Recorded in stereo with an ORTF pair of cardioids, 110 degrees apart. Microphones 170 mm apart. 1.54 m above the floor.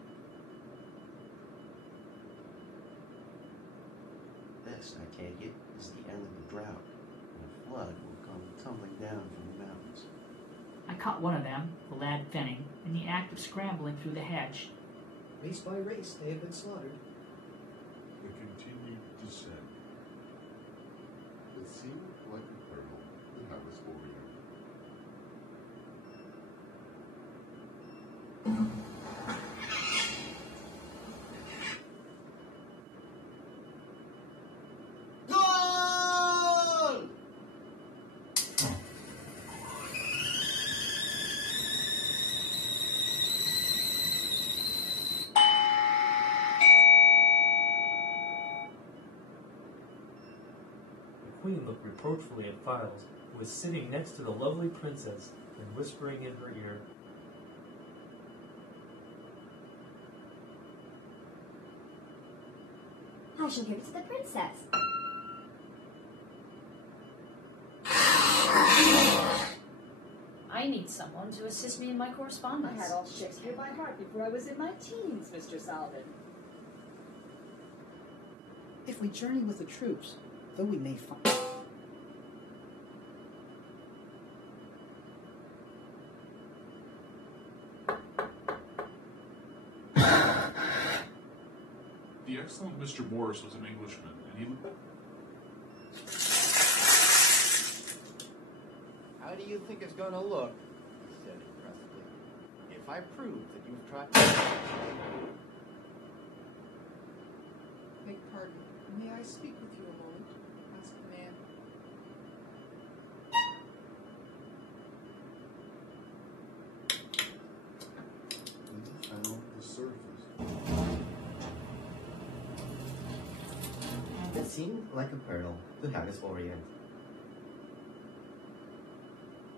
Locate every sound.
4.7 s a man speaking: 5° left, 0.9 m
10.9 s a man speaking: 10° left, 1.1 m
15.4 s a man speaking: 35° left, 0.9 m
18.2 s a man speaking: 65° left, 0.9 m
21.6 s a man speaking: 70° left, 0.8 m
28.4 s a bird: 15° left, 0.6 m
35.3 s a shout: 60° left, 1.0 m
38.4 s a hiss: 60° left, 0.9 m
45.4 s a doorbell: 40° left, 0.5 m
51.2 s a man speaking: 20° left, 1.0 m
63.4 s a woman speaking: 60° left, 0.6 m
64.7 s a piano: 15° right, 0.7 m
67.8 s a hiss: 65° left, 0.6 m
70.5 s a woman speaking: 15° left, 1.0 m
72.6 s a woman speaking: 25° left, 0.7 m
78.9 s a man speaking: 55° left, 0.5 m
81.2 s a snare drum: 5° left, 0.6 m
87.9 s knocking: 15° left, 0.8 m
90.0 s breathing: 70° left, 1.1 m
92.3 s a man speaking: 5° right, 0.8 m
94.6 s crumpling: 20° left, 0.7 m
99.2 s a man speaking: 5° right, 0.5 m
104.1 s a gunshot: 50° left, 0.9 m
108.0 s a woman speaking: 50° left, 0.6 m
113.3 s a violin: 10° right, 0.5 m
116.9 s crushing: 65° left, 0.6 m
118.7 s a man speaking: 15° left, 0.7 m
120.4 s a cupboard door: 30° right, 0.6 m
124.3 s a man speaking: 65° left, 1.0 m